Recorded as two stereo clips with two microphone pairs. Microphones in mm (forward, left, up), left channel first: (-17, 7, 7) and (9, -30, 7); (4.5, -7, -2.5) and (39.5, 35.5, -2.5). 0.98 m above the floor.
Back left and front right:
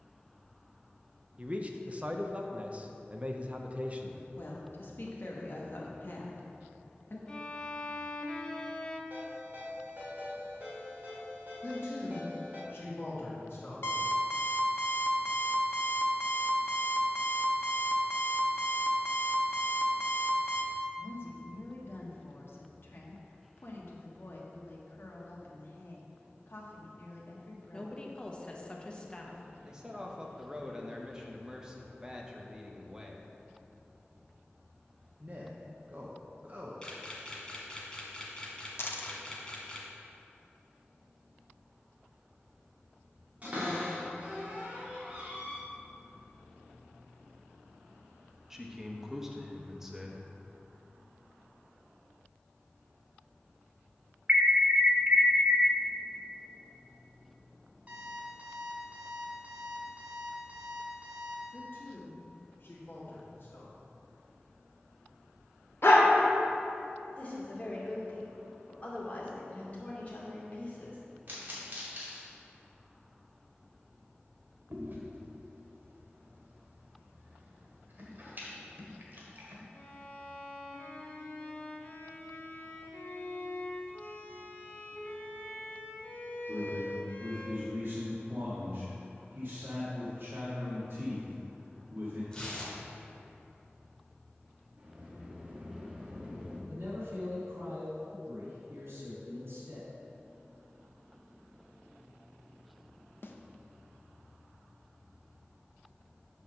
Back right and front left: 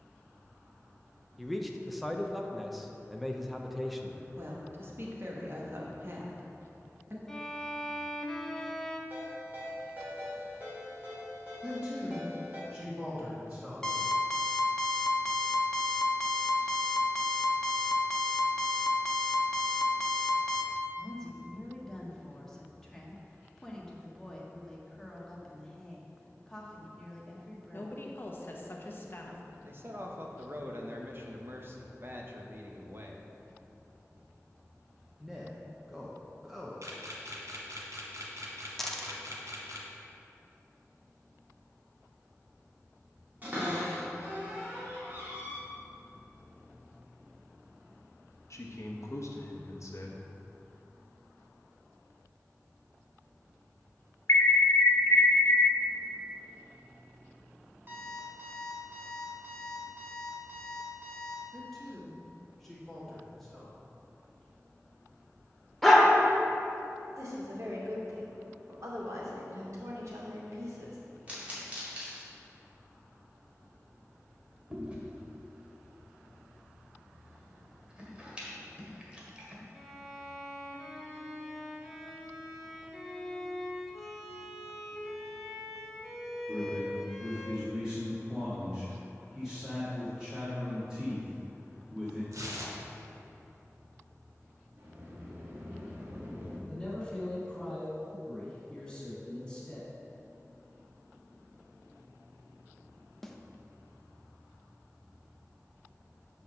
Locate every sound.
1.4 s a man speaking: 35° right, 0.6 m
4.4 s a woman speaking: 95° left, 1.1 m
7.3 s a violin: 155° left, 0.6 m
9.1 s a ringtone: 5° right, 2.5 m
11.6 s a man speaking: 100° left, 2 m
13.8 s an alarm clock: 150° left, 0.9 m
21.0 s a woman speaking: 150° left, 1.4 m
27.7 s a woman speaking: 170° right, 1.0 m
29.6 s a man speaking: 15° left, 1.0 m
35.2 s a man speaking: 30° right, 0.8 m
36.8 s a camera shutter: 55° left, 1.7 m
38.8 s a dropped coin: 145° left, 0.8 m
43.4 s a cupboard door: 5° right, 3 m
48.5 s a man speaking: 135° right, 1.0 m
54.3 s an alarm: 105° right, 0.7 m
57.9 s an alarm clock: straight ahead, 2.0 m
61.5 s a man speaking: 145° left, 1.8 m
65.8 s a dog barking: 145° left, 1.3 m
67.2 s a woman speaking: 70° left, 2.5 m
71.3 s a pop: 15° right, 2.5 m
74.7 s chewing: 20° right, 1.6 m
79.7 s a violin: 135° left, 1.0 m
86.5 s a man speaking: 30° right, 1.7 m
92.3 s tearing paper: 55° left, 1.6 m
94.8 s a sliding door: 5° left, 1.5 m
96.7 s a man speaking: 55° right, 3 m
103.2 s a snare drum: 145° left, 0.6 m